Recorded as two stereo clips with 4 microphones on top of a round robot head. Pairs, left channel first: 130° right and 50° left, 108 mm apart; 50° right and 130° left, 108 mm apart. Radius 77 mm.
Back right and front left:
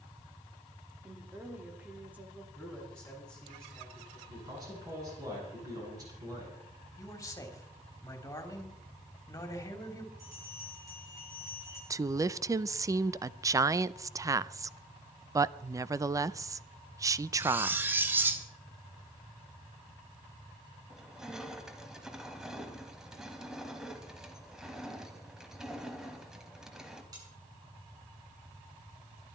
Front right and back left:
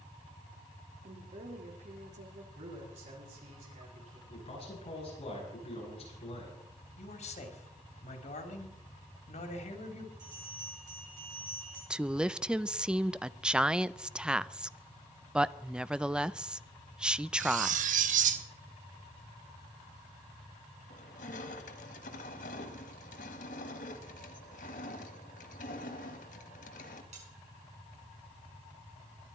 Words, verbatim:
In the earlier periods of the ruin, the seven seas can be The Apostle Paul's life would be almost blank. You are safe, my darling. Not a hair of your... To lift him seemed a giant's task, but nevertheless, she tried.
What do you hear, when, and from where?
1.0 s a woman speaking: 125° left, 3 m
2.5 s a man speaking: 145° left, 8 m
4.3 s a man speaking: 10° right, 9 m
7.0 s a man speaking: 70° right, 3 m
10.2 s a bell: 115° left, 7.5 m
11.9 s a woman speaking: 55° left, 0.5 m
17.4 s cutlery clinking: 125° left, 1.0 m
20.9 s crushing: 35° right, 1.2 m
27.1 s cutlery clinking: 105° left, 7 m